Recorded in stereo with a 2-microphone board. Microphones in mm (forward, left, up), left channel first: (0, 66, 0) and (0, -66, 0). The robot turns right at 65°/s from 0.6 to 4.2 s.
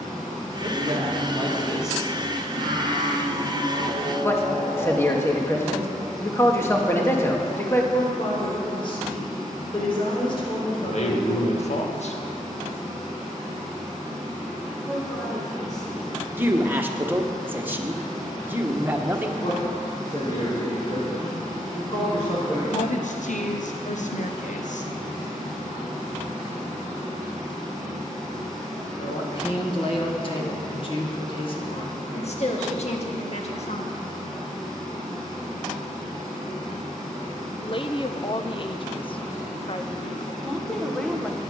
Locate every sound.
0.6 s a man speaking: 85° right, 3.5 m; by 2.1 s 15° left, 3.5 m
2.5 s singing: 85° right, 2.5 m; by 5.2 s 30° left, 2.5 m
4.2 s a man speaking: 20° left (ahead or behind), 1.6 m
7.9 s a woman speaking: 40° left (ahead or behind), 4 m
10.7 s a man speaking: 55° left (ahead or behind), 1.8 m
14.9 s a woman speaking: 5° left (ahead or behind), 6 m
16.4 s a man speaking: 15° right (ahead or behind), 1.3 m
19.4 s a man speaking: 40° left (ahead or behind), 5 m
22.7 s a woman speaking: 70° left (ahead or behind), 0.8 m
29.0 s a man speaking: 40° left (ahead or behind), 1.7 m
32.1 s a woman speaking: 55° left (ahead or behind), 1.7 m
37.6 s a woman speaking: 40° left (ahead or behind), 0.8 m
40.4 s a woman speaking: 5° left (ahead or behind), 1.5 m